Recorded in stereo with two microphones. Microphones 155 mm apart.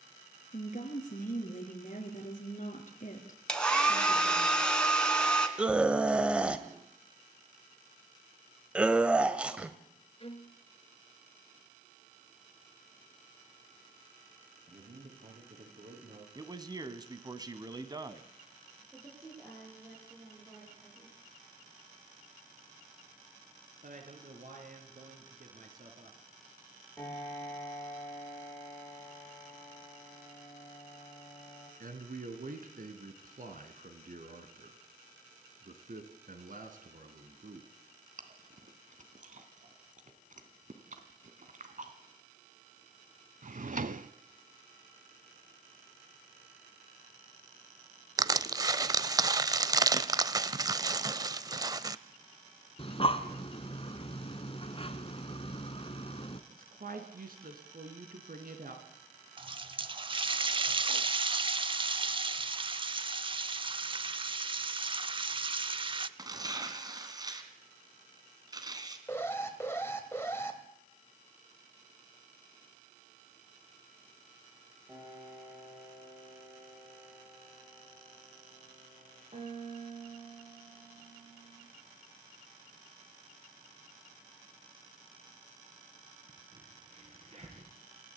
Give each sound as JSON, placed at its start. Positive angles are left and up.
{"t": 0.5, "sound": "a woman speaking", "side_deg": 55, "distance_m": 4.0}
{"t": 3.5, "sound": "a hair dryer", "side_deg": 5, "distance_m": 1.9}
{"t": 5.6, "sound": "a scream", "side_deg": -5, "distance_m": 1.2}
{"t": 10.2, "sound": "a violin", "side_deg": 40, "distance_m": 1.5}
{"t": 14.7, "sound": "a man speaking", "side_deg": -60, "distance_m": 7.5}
{"t": 16.4, "sound": "a man speaking", "side_deg": -25, "distance_m": 1.7}
{"t": 18.9, "sound": "a woman speaking", "side_deg": -10, "distance_m": 9.0}
{"t": 23.8, "sound": "a man speaking", "side_deg": -60, "distance_m": 4.5}
{"t": 27.0, "sound": "a piano", "side_deg": 15, "distance_m": 7.0}
{"t": 31.8, "sound": "a man speaking", "side_deg": -65, "distance_m": 3.0}
{"t": 38.2, "sound": "chewing", "side_deg": -55, "distance_m": 2.5}
{"t": 43.4, "sound": "a drawer", "side_deg": -60, "distance_m": 0.8}
{"t": 48.2, "sound": "crushing", "side_deg": -25, "distance_m": 0.7}
{"t": 52.8, "sound": "breathing", "side_deg": 40, "distance_m": 1.2}
{"t": 56.5, "sound": "a woman speaking", "side_deg": -70, "distance_m": 3.5}
{"t": 59.4, "sound": "a running tap", "side_deg": -35, "distance_m": 0.6}
{"t": 66.2, "sound": "tearing paper", "side_deg": -25, "distance_m": 2.5}
{"t": 69.1, "sound": "an alarm", "side_deg": 15, "distance_m": 2.0}
{"t": 74.9, "sound": "a piano", "side_deg": -15, "distance_m": 7.0}
{"t": 79.3, "sound": "a guitar", "side_deg": -40, "distance_m": 7.0}
{"t": 86.3, "sound": "a crack", "side_deg": -45, "distance_m": 4.5}